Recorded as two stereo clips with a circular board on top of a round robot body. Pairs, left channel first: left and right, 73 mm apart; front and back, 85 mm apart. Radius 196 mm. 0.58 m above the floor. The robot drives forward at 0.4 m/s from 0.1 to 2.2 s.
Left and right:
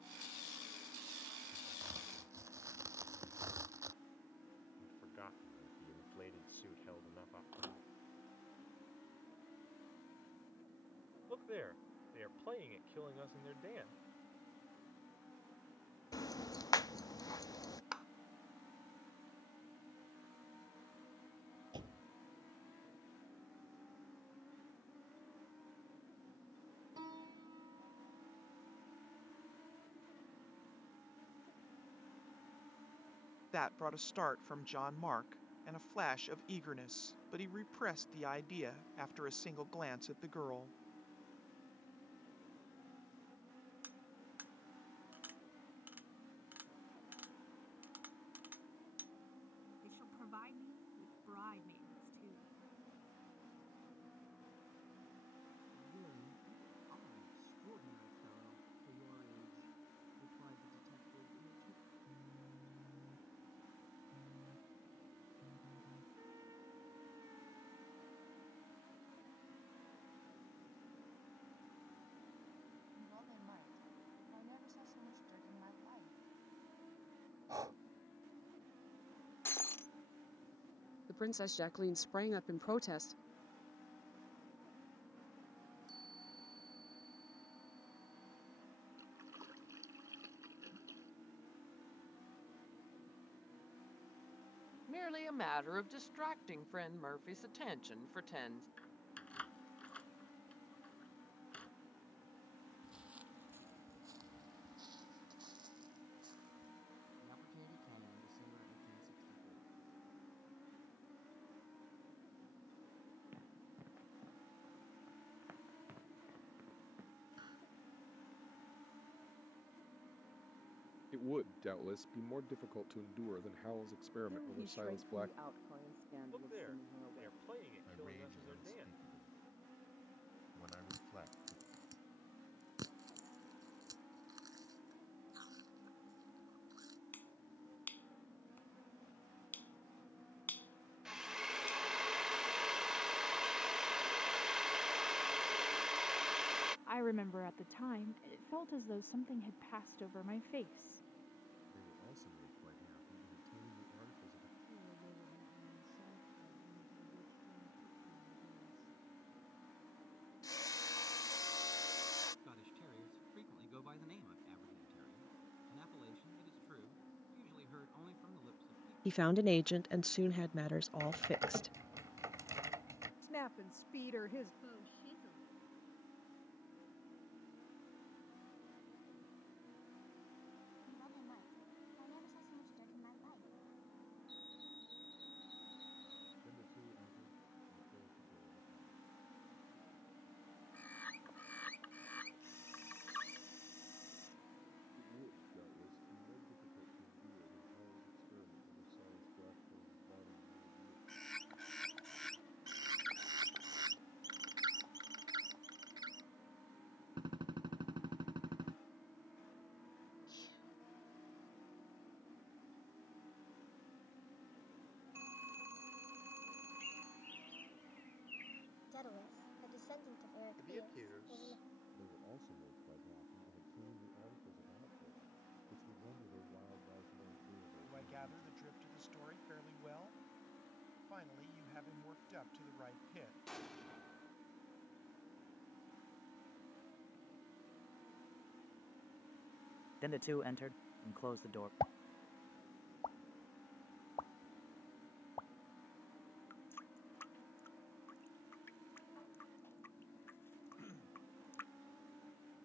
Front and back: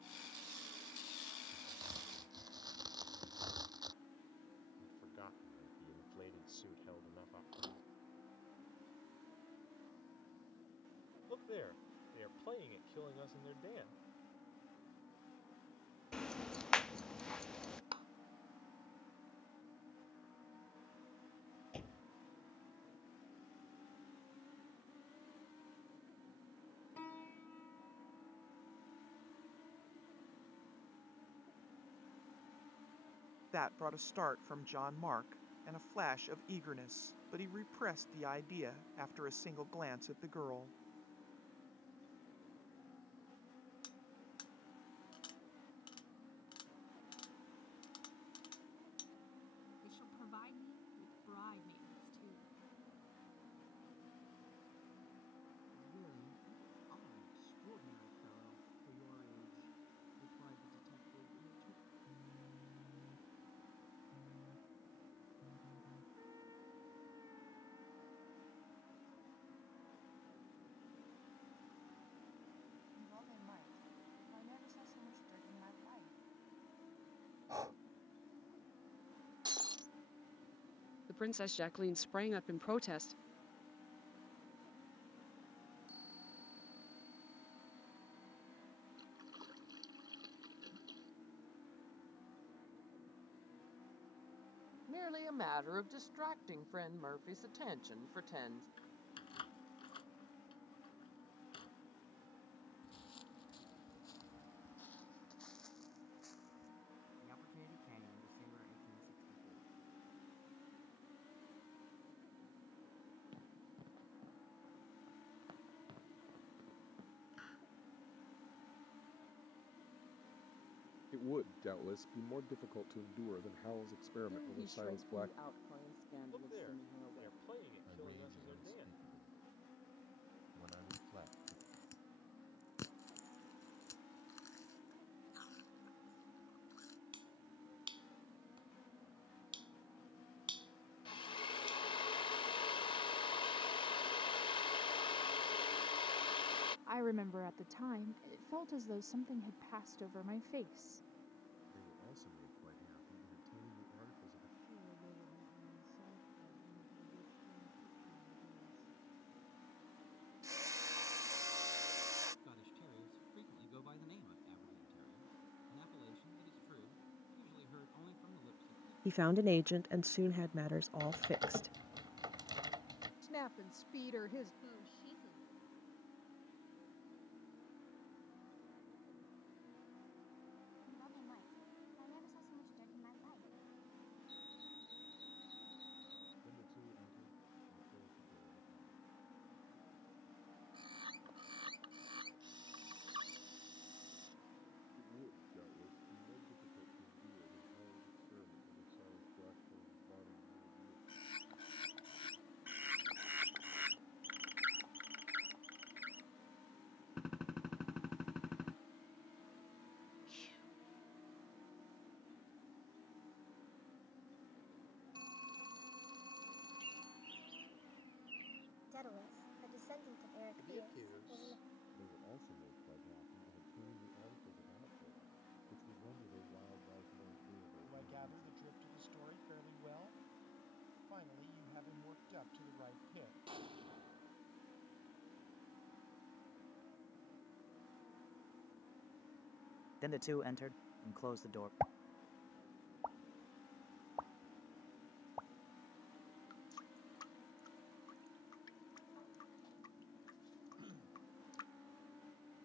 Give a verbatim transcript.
I forgot that the inflated suit held enough up. Look there. They are playing at killing us in their dam. That brought a start from John Mark and a flash of eagerness, but he repressed the idea after a single glance at the girl. They shall provide me with bride maidens too. Really, you are an extraordinary fellow for your age, replied the detective in a tone. Well, they might. I never saw so much dirt in my life. The Princess Jacqueline sprang up in protest. Merely a matter of distracting friend Murphy's attention for ten. The opportunity came, December eighteen sixty-four. It would, doubtless, be more difficult to endure than Hal's experiment over Silas Black. The outcry and scandal Look of there. Sending her away. They are playing at killing us in their dance. Unspeakable. When I reflect that I remember at the time, it felt as though something had passed over my face. They were also made quite happy in obtaining the articles of a sure they were hunting in Southfield into the rich John Pipkin ideas. Scottish Terriers frequently go by the name of Aberdeen Terriers, an appellation, it is true, usually heard only from the lips of people. He found an agent and soon had matters all fixed. Snap and Speed are his beau shizzle. Well, they might. I never saw so much dirt in my life. Then the two entered and closed the door behind them. It would, doubtless, be more difficult to endure than Hal's experiment over Silas Blackstone's body the ordeal. Daedalus, a descendant of Erechtheus, was an... They were also made quite happy in obtaining the articles of outfit, which would render their wild life more agreeable. Do I gather the drift of the story fairly well? Finally, you have him worked up to the right pitch. Then the two entered and closed the door.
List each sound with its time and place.
1.5 s a crack: 140° right
4.8 s a man speaking: 25° left
7.5 s a thud: 150° right
11.3 s a man speaking: 25° right
16.1 s ticking: 80° left
17.9 s a clap: 170° right
21.7 s a door slam: 80° right
27.0 s a piano: 70° right
33.5 s a man speaking: 160° left
43.8 s cutlery clinking: 25° right
49.8 s a woman speaking: 35° right
55.7 s a woman speaking: 45° right
61.8 s a phone buzzing: 140° right
66.2 s a trumpet: 135° right
73.0 s a woman speaking: 130° right
77.5 s breathing: 130° right
79.5 s breaking glass: 145° left
81.1 s a woman speaking: 75° left
85.6 s a chime: 110° right
89.0 s a splash: 140° right
94.9 s a woman speaking: 175° left
98.8 s keys jangling: 15° left
102.8 s footsteps: 10° right; by 106.7 s 95° right
107.2 s a man speaking: 115° right
113.3 s running footsteps: 150° right
117.3 s a hiss: 100° right
121.1 s a man speaking: 5° right
124.3 s a woman speaking: 35° right
126.3 s a man speaking: 20° right
127.9 s a man speaking: 170° left
130.7 s chewing: 55° right
137.1 s a finger snap: 155° left
141.1 s a drill: 10° right
146.9 s a woman speaking: 145° left
151.7 s a man speaking: 135° right
154.6 s a woman speaking: 125° right
160.4 s hammering: 125° left
162.4 s a man speaking: 15° right
169.1 s a woman speaking: 160° left
171.0 s typing on a keyboard: 140° right
173.2 s a woman speaking: 40° left
174.6 s a woman speaking: 20° left
180.9 s a woman speaking: 50° left
184.3 s a fire alarm: 170° left
186.4 s a man speaking: 25° right
190.7 s a bird: 155° left
192.4 s a camera shutter: 145° left
195.0 s a man speaking: 110° right
201.1 s a bird: 5° left
202.7 s a bird: 115° right
207.2 s a gunshot: 100° right
210.3 s whispering: 80° left
215.2 s a phone ringing: 150° right
216.8 s a bird: 155° left
218.9 s a woman speaking: 120° left
220.6 s a man speaking: 10° left
221.9 s a man speaking: 60° right
227.8 s a man speaking: 175° right
233.5 s an explosion: 175° left
240.0 s a man speaking: 40° left
241.8 s a pop: 120° left
246.5 s a running tap: 35° left
250.8 s throat clearing: 145° left